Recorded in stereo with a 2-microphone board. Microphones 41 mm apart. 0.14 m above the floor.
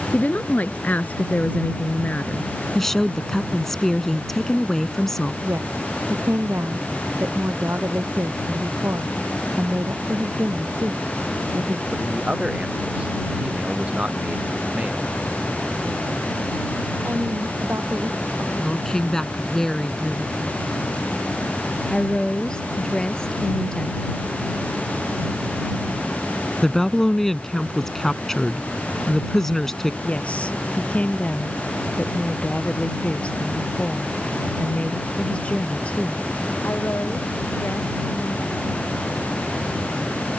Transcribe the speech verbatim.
He did not like ask if there was anything the matter. He showed the cup and spear he had taken away from Saul. Yes, he came down, but more doggedly fierce than before, and made up for his dinner too. But the other animals, you know, was not made for the male. I mean, about the week. All came back very beautiful. I rose, dressed, and went out. The Babylonian camp was captured, and the prisoners taken. Yes, he came down, but more doggedly fierce than before, and made up for his journey too. I rose, dressed, and went out.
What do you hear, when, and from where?
0.1 s a woman speaking: 40° left (ahead or behind)
2.8 s a woman speaking: 10° left (ahead or behind)
5.4 s a woman speaking: 70° right (ahead or behind)
11.9 s a man speaking: 30° right (ahead or behind)
17.1 s a woman speaking: 65° right (ahead or behind)
18.6 s a woman speaking: 10° left (ahead or behind)
21.9 s a woman speaking: 20° left (ahead or behind)
26.6 s a woman speaking: 10° left (ahead or behind)
30.0 s a woman speaking: 30° left (ahead or behind)
36.6 s a woman speaking: 60° left (ahead or behind)